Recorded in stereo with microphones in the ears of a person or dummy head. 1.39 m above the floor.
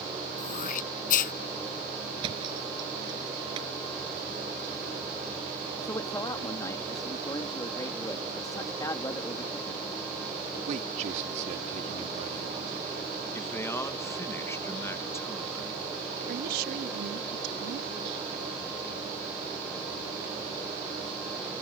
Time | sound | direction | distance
0.4 | throat clearing | 45° left (ahead or behind) | ?
2.2 | a thud | 25° right (ahead or behind) | ?
5.8 | a man speaking | 15° left (ahead or behind) | ?
10.6 | a man speaking | 40° right (ahead or behind) | ?
13.3 | a man speaking | 15° left (ahead or behind) | ?
16.3 | a woman speaking | 50° right (ahead or behind) | ?